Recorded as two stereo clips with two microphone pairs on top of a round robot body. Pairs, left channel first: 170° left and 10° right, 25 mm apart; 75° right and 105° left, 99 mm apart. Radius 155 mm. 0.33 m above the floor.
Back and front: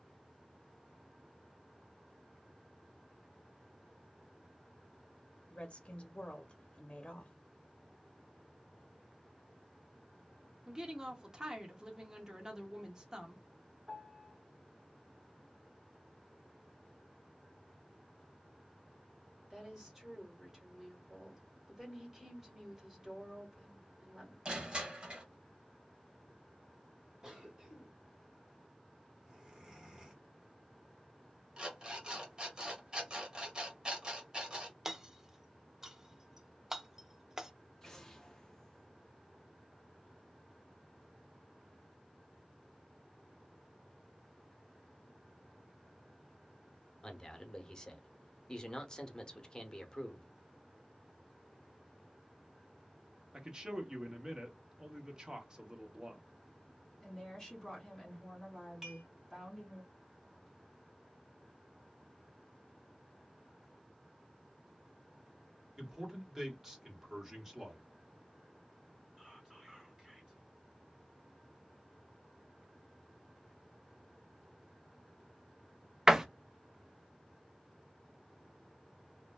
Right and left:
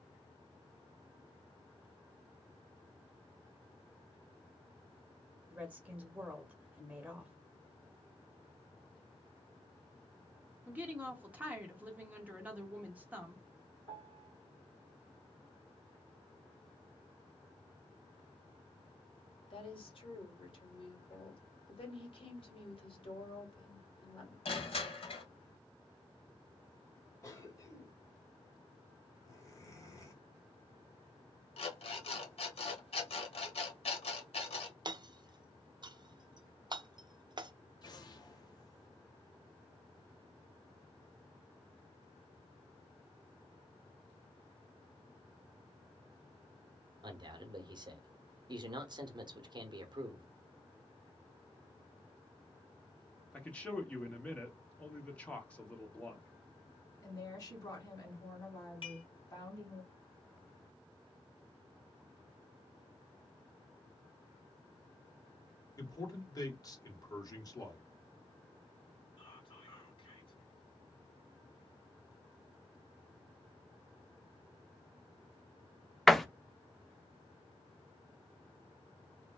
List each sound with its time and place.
5.5 s a woman speaking: 175° right, 1.0 m
10.7 s a woman speaking: 35° left, 1.1 m
13.9 s a piano: 65° right, 2.5 m
19.5 s a woman speaking: 80° right, 1.9 m
24.4 s crushing: 60° right, 1.5 m
27.2 s a cough: 50° right, 1.5 m
31.6 s an alarm clock: 65° right, 1.5 m
34.9 s hammering: 60° left, 0.7 m
37.8 s an explosion: 115° right, 0.8 m
47.0 s a man speaking: 120° left, 1.0 m
53.3 s a man speaking: 20° right, 1.1 m
57.0 s a woman speaking: 120° right, 1.8 m
58.8 s dishes clattering: 85° right, 1.5 m
65.8 s a man speaking: 75° right, 1.6 m
69.2 s whispering: 75° right, 2.5 m
76.1 s a door slam: 5° right, 0.7 m